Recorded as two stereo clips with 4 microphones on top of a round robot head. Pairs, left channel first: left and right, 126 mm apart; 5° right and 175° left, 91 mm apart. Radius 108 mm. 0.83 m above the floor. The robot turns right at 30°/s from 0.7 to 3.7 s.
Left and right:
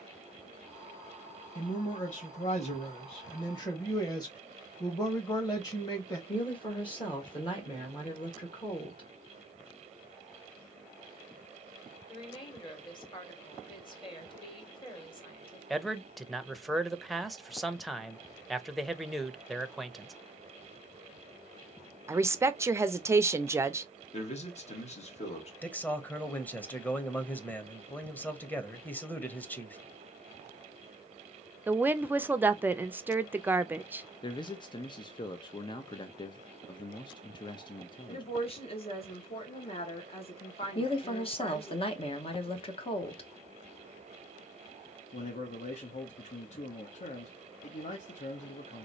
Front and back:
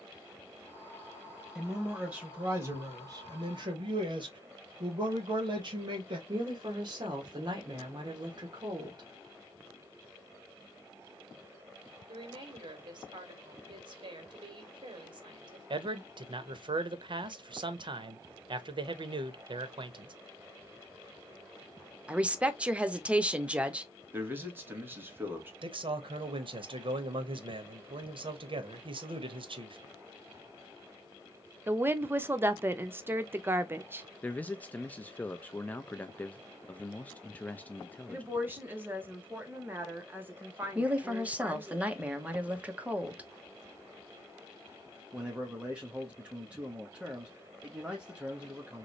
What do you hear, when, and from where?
1.6 s a man speaking: 85° left, 1.4 m; by 6.2 s 150° left, 1.4 m
6.3 s a woman speaking: 135° left, 1.2 m
12.1 s a woman speaking: 140° left, 1.7 m
15.7 s a man speaking: straight behind, 0.7 m
22.1 s a woman speaking: 130° right, 0.6 m
24.1 s a man speaking: 110° left, 1.6 m
25.6 s a man speaking: 165° left, 0.9 m
31.7 s a woman speaking: 150° right, 0.5 m
34.2 s a man speaking: 60° left, 0.5 m
38.1 s a woman speaking: 110° left, 1.3 m
40.8 s a woman speaking: 105° left, 1.1 m
45.1 s a man speaking: 95° left, 0.9 m